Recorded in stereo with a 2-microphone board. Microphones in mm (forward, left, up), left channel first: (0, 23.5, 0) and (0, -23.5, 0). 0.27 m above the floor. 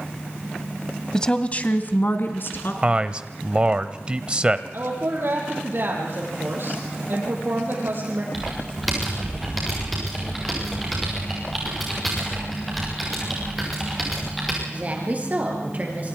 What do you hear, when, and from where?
1.1 s a woman speaking: 15° left (ahead or behind), 1.4 m; by 2.7 s 55° left (ahead or behind), 3.5 m
2.8 s a man speaking: 25° right (ahead or behind), 0.9 m
4.7 s a woman speaking: 60° right (ahead or behind), 8.5 m
8.3 s typing on a keyboard: centre (ahead or behind), 8.5 m
14.7 s a woman speaking: 35° right (ahead or behind), 6.5 m